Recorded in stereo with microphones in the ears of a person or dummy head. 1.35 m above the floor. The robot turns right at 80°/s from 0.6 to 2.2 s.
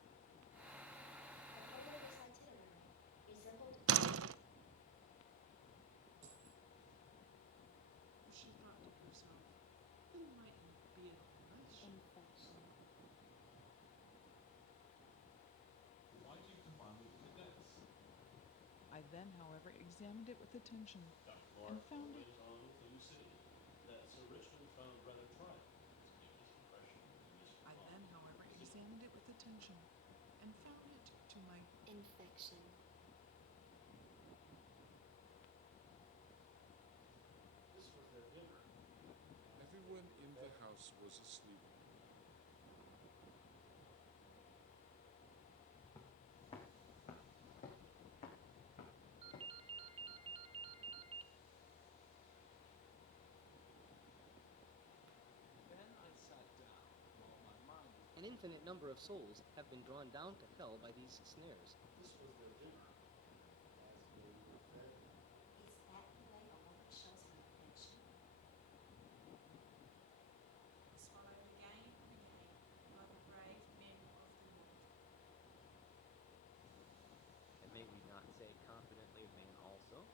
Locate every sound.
1.6 s a woman speaking: 40° left, 6 m; by 3.8 s 90° left, 6 m
3.9 s a door slam: 65° right (ahead or behind), 0.8 m
6.2 s a dropped coin: 40° right (ahead or behind), 9 m
8.3 s a woman speaking: 60° right (ahead or behind), 2.5 m
11.8 s a woman speaking: 20° left (ahead or behind), 0.9 m
16.1 s a man speaking: 25° left (ahead or behind), 7 m
18.9 s a woman speaking: 30° left (ahead or behind), 0.5 m
21.2 s a man speaking: 35° left (ahead or behind), 7 m
27.6 s a woman speaking: 80° right, 1.9 m
31.9 s a woman speaking: 40° right (ahead or behind), 1.3 m
37.7 s a man speaking: 25° right (ahead or behind), 6 m
39.6 s a man speaking: 55° right (ahead or behind), 0.6 m
45.8 s footsteps: 10° left (ahead or behind), 3.5 m; by 49.6 s 50° left (ahead or behind), 6.5 m
49.2 s a ringtone: 25° right (ahead or behind), 0.7 m
55.7 s a man speaking: 40° left (ahead or behind), 2.5 m
58.2 s a man speaking: 20° right (ahead or behind), 0.6 m
62.0 s a man speaking: 60° right (ahead or behind), 6 m
65.6 s a woman speaking: 40° left (ahead or behind), 9.5 m
70.9 s a woman speaking: 80° right, 4 m
77.6 s a man speaking: 10° left (ahead or behind), 0.7 m